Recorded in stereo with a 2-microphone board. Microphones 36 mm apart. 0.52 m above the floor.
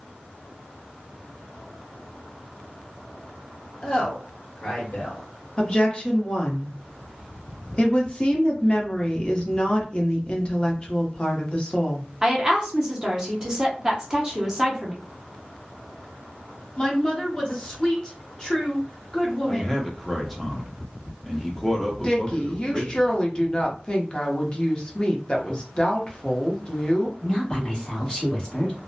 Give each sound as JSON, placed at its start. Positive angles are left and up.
{"t": 3.8, "sound": "a woman speaking", "side_deg": 25, "distance_m": 0.9}
{"t": 5.6, "sound": "a woman speaking", "side_deg": 30, "distance_m": 0.8}
{"t": 12.2, "sound": "a woman speaking", "side_deg": -20, "distance_m": 0.7}
{"t": 16.8, "sound": "a woman speaking", "side_deg": 15, "distance_m": 1.2}
{"t": 19.5, "sound": "a man speaking", "side_deg": 5, "distance_m": 0.8}
{"t": 22.0, "sound": "a woman speaking", "side_deg": 30, "distance_m": 0.7}
{"t": 27.2, "sound": "a woman speaking", "side_deg": 25, "distance_m": 1.1}